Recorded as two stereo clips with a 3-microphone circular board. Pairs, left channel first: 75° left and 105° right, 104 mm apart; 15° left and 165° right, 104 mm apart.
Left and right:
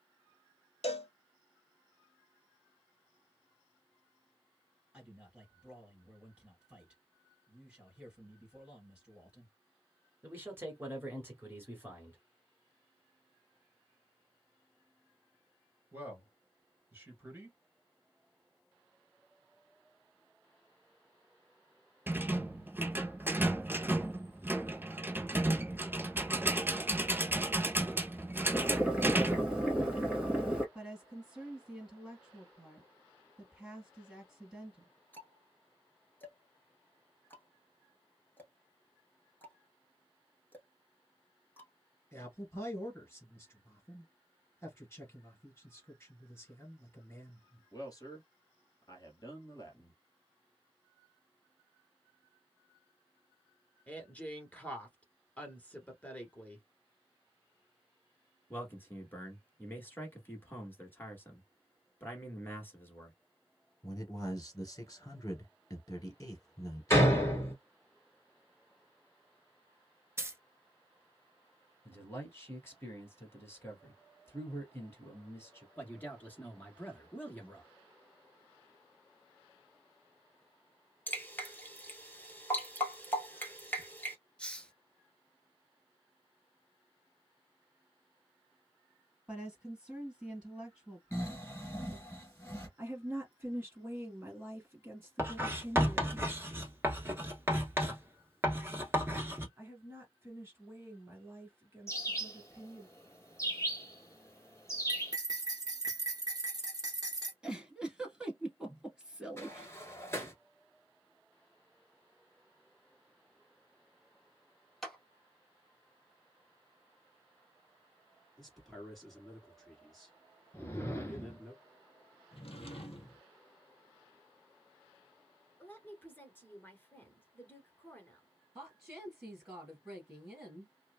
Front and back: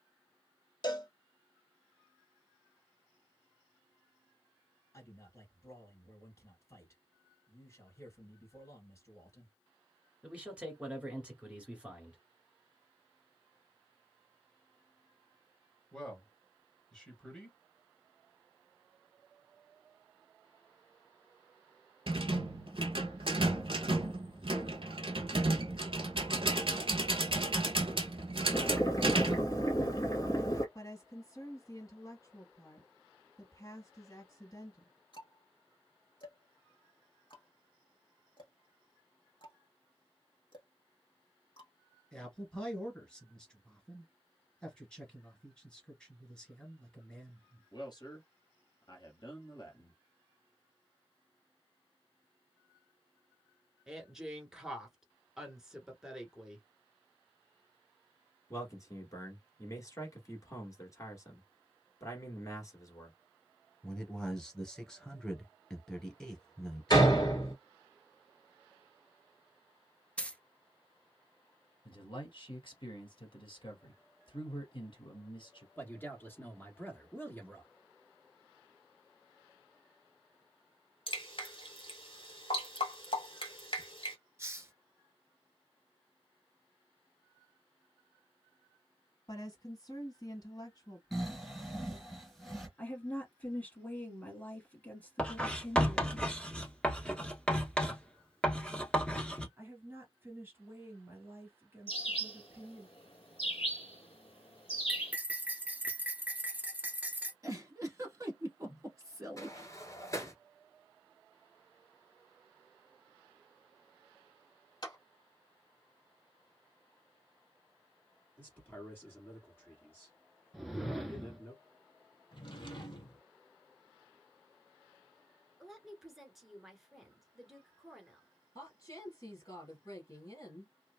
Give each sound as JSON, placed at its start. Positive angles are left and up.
{"t": 0.8, "sound": "a cowbell", "azimuth_deg": 60, "distance_m": 0.5}
{"t": 4.9, "sound": "a man speaking", "azimuth_deg": -30, "distance_m": 2.0}
{"t": 10.2, "sound": "a man speaking", "azimuth_deg": -110, "distance_m": 1.3}
{"t": 15.9, "sound": "a man speaking", "azimuth_deg": -60, "distance_m": 1.8}
{"t": 22.1, "sound": "a rattle", "azimuth_deg": -170, "distance_m": 0.6}
{"t": 28.5, "sound": "boiling", "azimuth_deg": -25, "distance_m": 2.5}
{"t": 30.8, "sound": "a woman speaking", "azimuth_deg": -25, "distance_m": 2.5}
{"t": 35.1, "sound": "ticking", "azimuth_deg": 10, "distance_m": 0.9}
{"t": 42.1, "sound": "a man speaking", "azimuth_deg": 85, "distance_m": 1.7}
{"t": 47.7, "sound": "a man speaking", "azimuth_deg": 35, "distance_m": 1.5}
{"t": 53.9, "sound": "a woman speaking", "azimuth_deg": 120, "distance_m": 1.1}
{"t": 58.5, "sound": "a man speaking", "azimuth_deg": 25, "distance_m": 1.4}
{"t": 63.8, "sound": "a man speaking", "azimuth_deg": 95, "distance_m": 1.3}
{"t": 66.9, "sound": "a door slam", "azimuth_deg": 25, "distance_m": 1.6}
{"t": 70.2, "sound": "a dropped coin", "azimuth_deg": -55, "distance_m": 0.6}
{"t": 71.8, "sound": "a man speaking", "azimuth_deg": 15, "distance_m": 1.8}
{"t": 75.8, "sound": "a man speaking", "azimuth_deg": 35, "distance_m": 1.1}
{"t": 81.1, "sound": "dripping", "azimuth_deg": 5, "distance_m": 1.0}
{"t": 84.4, "sound": "a hiss", "azimuth_deg": 150, "distance_m": 0.7}
{"t": 89.3, "sound": "a woman speaking", "azimuth_deg": -25, "distance_m": 2.0}
{"t": 91.1, "sound": "snoring", "azimuth_deg": 105, "distance_m": 1.8}
{"t": 92.8, "sound": "a woman speaking", "azimuth_deg": -50, "distance_m": 1.9}
{"t": 95.2, "sound": "writing", "azimuth_deg": -55, "distance_m": 1.0}
{"t": 99.6, "sound": "a woman speaking", "azimuth_deg": -130, "distance_m": 1.2}
{"t": 101.9, "sound": "a bird", "azimuth_deg": 15, "distance_m": 1.4}
{"t": 104.9, "sound": "cutlery clinking", "azimuth_deg": -100, "distance_m": 0.8}
{"t": 107.4, "sound": "a giggle", "azimuth_deg": 180, "distance_m": 1.1}
{"t": 109.4, "sound": "a sliding door", "azimuth_deg": 35, "distance_m": 1.1}
{"t": 114.8, "sound": "a clap", "azimuth_deg": -15, "distance_m": 1.3}
{"t": 118.4, "sound": "a man speaking", "azimuth_deg": -10, "distance_m": 1.7}
{"t": 120.5, "sound": "a whoosh", "azimuth_deg": 105, "distance_m": 0.6}
{"t": 122.3, "sound": "a drawer", "azimuth_deg": 55, "distance_m": 0.9}
{"t": 125.6, "sound": "a woman speaking", "azimuth_deg": 110, "distance_m": 1.1}
{"t": 128.6, "sound": "a woman speaking", "azimuth_deg": -20, "distance_m": 2.0}